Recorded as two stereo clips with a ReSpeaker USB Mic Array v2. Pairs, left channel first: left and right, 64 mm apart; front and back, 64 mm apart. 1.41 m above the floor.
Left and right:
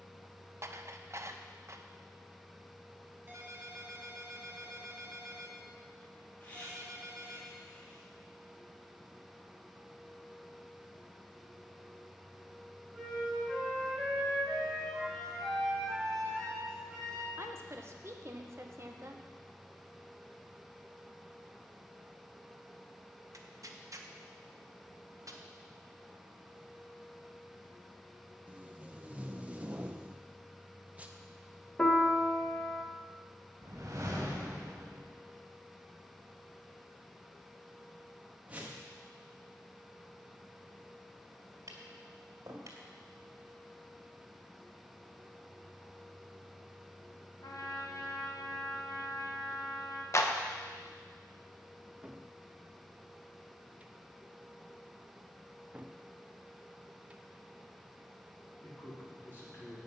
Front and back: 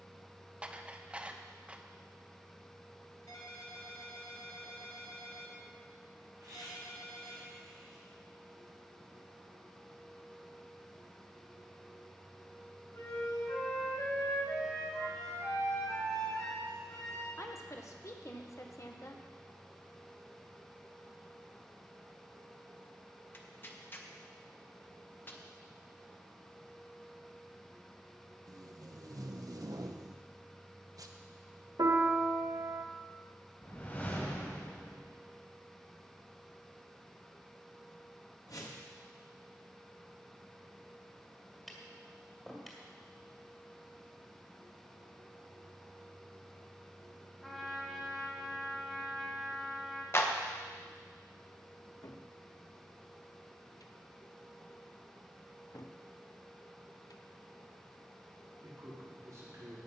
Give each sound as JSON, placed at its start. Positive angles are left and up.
{"t": 0.6, "sound": "dishes clattering", "azimuth_deg": -110, "distance_m": 0.7}
{"t": 3.3, "sound": "a ringtone", "azimuth_deg": -30, "distance_m": 1.5}
{"t": 6.4, "sound": "laughter", "azimuth_deg": 155, "distance_m": 2.5}
{"t": 12.9, "sound": "a flute", "azimuth_deg": -10, "distance_m": 6.0}
{"t": 17.4, "sound": "a woman speaking", "azimuth_deg": -40, "distance_m": 1.2}
{"t": 23.3, "sound": "tearing paper", "azimuth_deg": -55, "distance_m": 1.0}
{"t": 28.5, "sound": "tape being pulled", "azimuth_deg": -155, "distance_m": 0.7}
{"t": 31.8, "sound": "a piano", "azimuth_deg": 165, "distance_m": 1.1}
{"t": 33.6, "sound": "a whoosh", "azimuth_deg": -60, "distance_m": 2.5}
{"t": 38.5, "sound": "a whoosh", "azimuth_deg": -25, "distance_m": 1.5}
{"t": 41.7, "sound": "tapping", "azimuth_deg": -85, "distance_m": 1.9}
{"t": 47.4, "sound": "a trumpet", "azimuth_deg": 85, "distance_m": 3.0}
{"t": 50.1, "sound": "a clap", "azimuth_deg": 50, "distance_m": 1.0}
{"t": 52.0, "sound": "a cupboard door", "azimuth_deg": -20, "distance_m": 0.6}
{"t": 58.6, "sound": "a man speaking", "azimuth_deg": 140, "distance_m": 4.0}